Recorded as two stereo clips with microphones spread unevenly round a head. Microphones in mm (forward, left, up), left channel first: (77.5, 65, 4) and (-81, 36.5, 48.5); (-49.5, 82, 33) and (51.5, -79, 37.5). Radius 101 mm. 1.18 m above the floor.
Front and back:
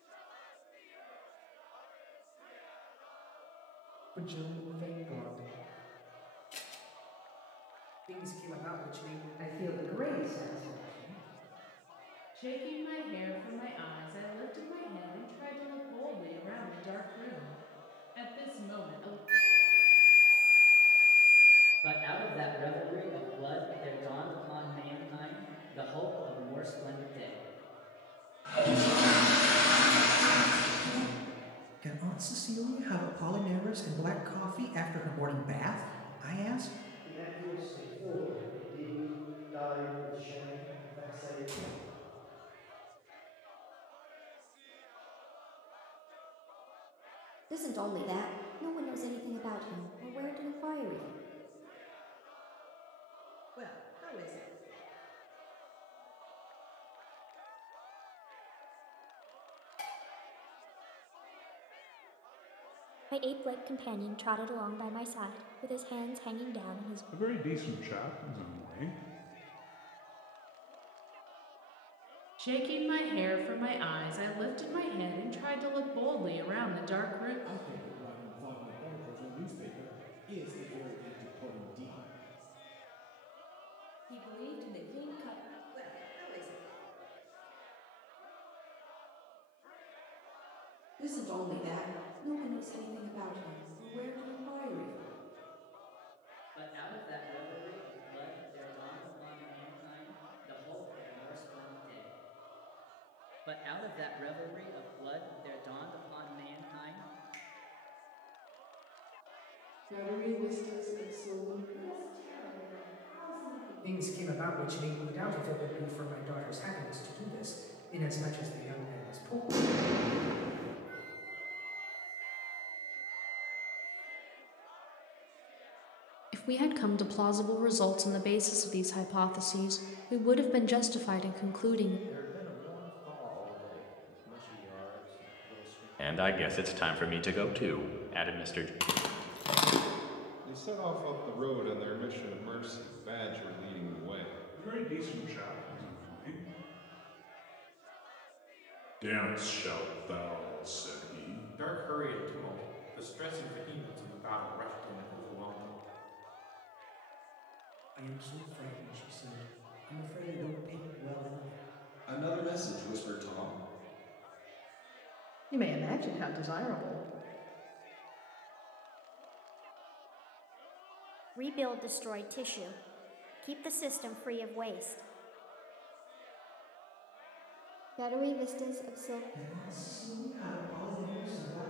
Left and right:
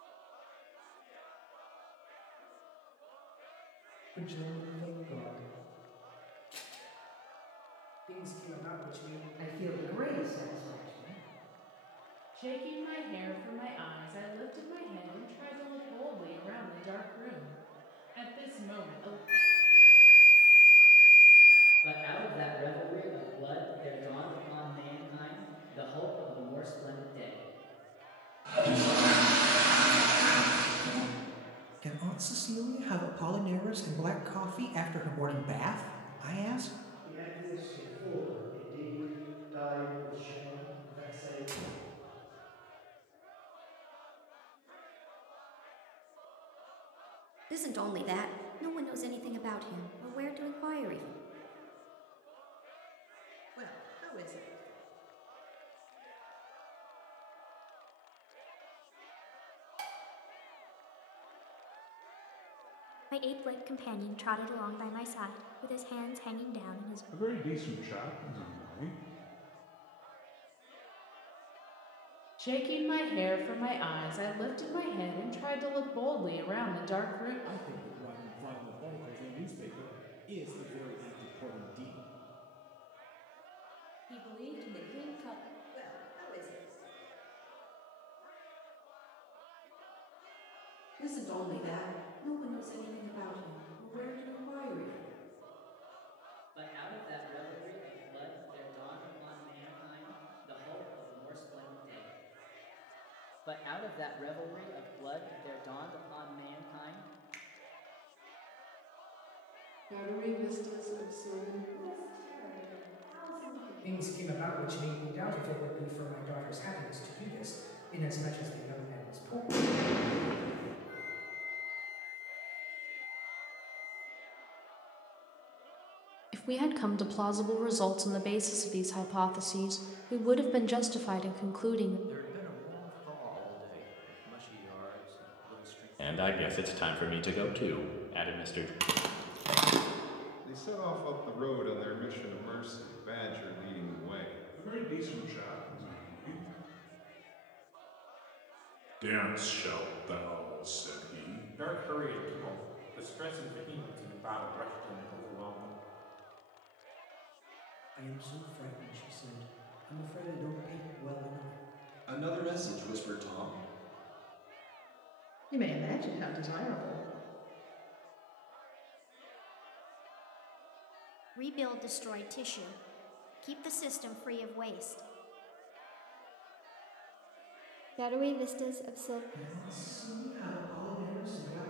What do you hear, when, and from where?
4.2 s a man speaking: 125° left, 3 m
6.5 s scissors: 60° left, 1.3 m
8.1 s a man speaking: 90° left, 4 m
9.4 s a man speaking: 80° right, 1.4 m
12.3 s a woman speaking: 5° right, 1.1 m
19.3 s a flute: 160° left, 1.2 m
21.8 s a man speaking: 85° left, 4 m
28.4 s a toilet flushing: 15° right, 2.5 m
31.8 s a man speaking: 120° right, 0.9 m
37.0 s a man speaking: 70° right, 4 m
41.5 s a gunshot: 105° right, 1.0 m
47.5 s a woman speaking: 95° right, 0.7 m
53.6 s a woman speaking: 85° right, 1.3 m
59.8 s dishes clattering: 40° right, 1.5 m
63.1 s a woman speaking: 130° left, 0.6 m
67.1 s a man speaking: 50° left, 0.6 m
72.4 s a woman speaking: 165° right, 1.1 m
77.5 s a man speaking: 105° right, 1.0 m
84.1 s a woman speaking: 30° left, 2.5 m
85.7 s a woman speaking: 165° left, 3 m
91.0 s a woman speaking: 135° left, 3 m
96.5 s a man speaking: 20° right, 2.5 m
103.5 s a man speaking: 170° right, 1.0 m
107.3 s a finger snap: 100° right, 1.2 m
109.9 s a woman speaking: 110° right, 2.5 m
111.7 s a woman speaking: 10° right, 3 m
113.8 s a man speaking: 80° left, 4 m
119.5 s an explosion: 165° right, 0.6 m
120.9 s a flute: 90° left, 3 m
126.3 s a woman speaking: 30° left, 0.6 m
132.1 s a man speaking: 65° right, 1.1 m
136.0 s a man speaking: 75° left, 0.8 m
138.8 s chewing: 10° right, 0.6 m
140.4 s a man speaking: 135° left, 1.6 m
144.6 s a man speaking: 95° left, 4 m
149.0 s a man speaking: 80° right, 1.5 m
151.6 s a man speaking: 20° left, 2 m
157.9 s a man speaking: 165° left, 2 m
162.1 s a man speaking: 20° right, 2 m
165.5 s a woman speaking: 80° left, 1.6 m
171.4 s a woman speaking: 110° left, 0.5 m
178.0 s a woman speaking: 95° right, 0.5 m
179.3 s a man speaking: 55° right, 4 m